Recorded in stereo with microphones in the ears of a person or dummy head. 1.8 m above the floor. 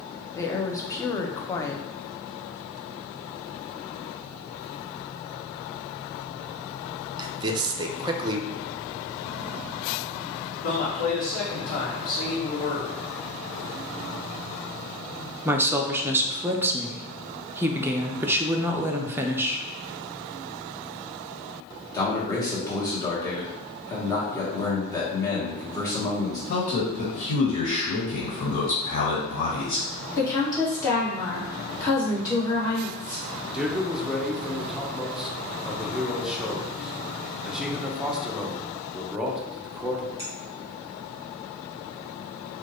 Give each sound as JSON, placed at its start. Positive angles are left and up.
{"t": 0.3, "sound": "a woman speaking", "side_deg": 20, "distance_m": 0.6}
{"t": 7.2, "sound": "a man speaking", "side_deg": -25, "distance_m": 0.6}
{"t": 10.6, "sound": "a man speaking", "side_deg": 50, "distance_m": 1.5}
{"t": 15.4, "sound": "a woman speaking", "side_deg": -15, "distance_m": 0.5}
{"t": 21.9, "sound": "a man speaking", "side_deg": 25, "distance_m": 1.3}
{"t": 26.5, "sound": "a man speaking", "side_deg": 50, "distance_m": 1.9}
{"t": 30.2, "sound": "a woman speaking", "side_deg": 15, "distance_m": 1.9}
{"t": 33.5, "sound": "a man speaking", "side_deg": -5, "distance_m": 0.7}
{"t": 40.2, "sound": "a clink", "side_deg": -20, "distance_m": 1.9}